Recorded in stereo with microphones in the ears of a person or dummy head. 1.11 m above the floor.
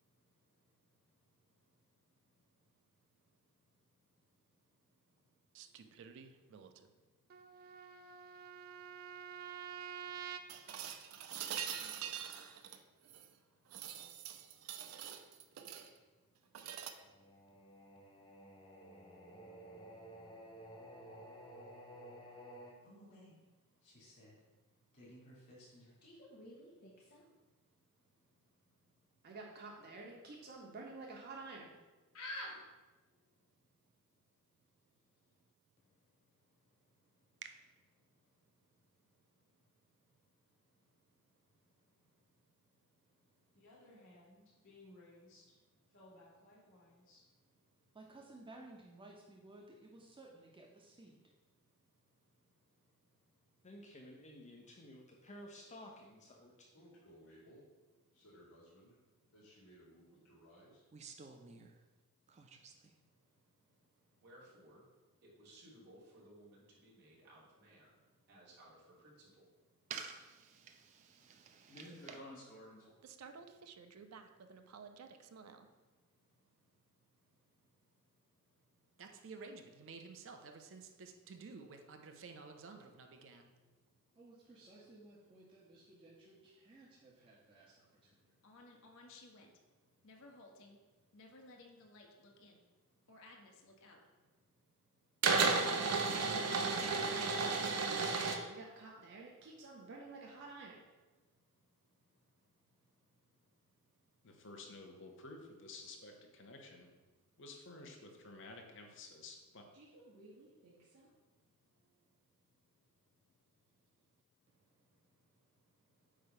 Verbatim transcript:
Stupidity Militant. She said, digging her fist into her... Do you really think so? I got caught there and it keeps on burning like a hot iron. Ah! The other hand, being raised, fell back likewise. My cousin Barrington writes me word that you will certainly get the seat. Then came an Indian to me with a pair of stockings out. Don't go, Mabel, said her husband, as she made a movement to rise. We stole near, cautiously. Wherefore, it was suitable for the woman to be made out of man, as out of her principle. The startled Fisher drew back with an apologetic smile. That's the arrangement he made himself ever since this to-do with Agrafena Alexandrovna began. Oh, it's precisely my point that Mister Dentry can't have had vast opportunity. On and on she went, never halting, never letting the light look in, or Agnes look out. I got caught there, it keeps on burning like a hot iron. The first notable proof of this suspected connection was furnished with dramatic emphasis. But do you really think so?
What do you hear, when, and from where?
5.5 s a man speaking: 75° right (ahead or behind), 0.8 m
7.3 s a trumpet: 45° right (ahead or behind), 0.6 m
10.5 s dishes clattering: 80° right, 0.7 m
17.0 s singing: 20° left (ahead or behind), 1.7 m
22.8 s a man speaking: 40° left (ahead or behind), 3.5 m
26.0 s a woman speaking: 50° left (ahead or behind), 1.4 m
29.2 s a woman speaking: 45° right (ahead or behind), 1.3 m
32.1 s a shout: 70° left (ahead or behind), 2 m
37.4 s a finger snap: 60° right (ahead or behind), 0.6 m
43.5 s a woman speaking: 70° left (ahead or behind), 2 m
48.0 s a woman speaking: 20° right (ahead or behind), 1.1 m
53.6 s a man speaking: 35° left (ahead or behind), 1.2 m
56.7 s a man speaking: 75° left (ahead or behind), 2.5 m
60.9 s a woman speaking: 30° right (ahead or behind), 0.7 m
64.2 s a man speaking: 65° right (ahead or behind), 3 m
69.9 s a camera shutter: 40° right (ahead or behind), 0.8 m
71.7 s a man speaking: 45° left (ahead or behind), 2 m
73.0 s a woman speaking: 90° right, 0.8 m
79.0 s a man speaking: 65° right (ahead or behind), 1.0 m
84.2 s a man speaking: 30° right (ahead or behind), 1.8 m
88.4 s a woman speaking: 70° left (ahead or behind), 1.6 m
95.2 s a drill: 75° right (ahead or behind), 1.0 m
98.5 s a woman speaking: 65° right (ahead or behind), 1.1 m
104.2 s a man speaking: 60° left (ahead or behind), 1.3 m
109.7 s a woman speaking: 75° right (ahead or behind), 1.7 m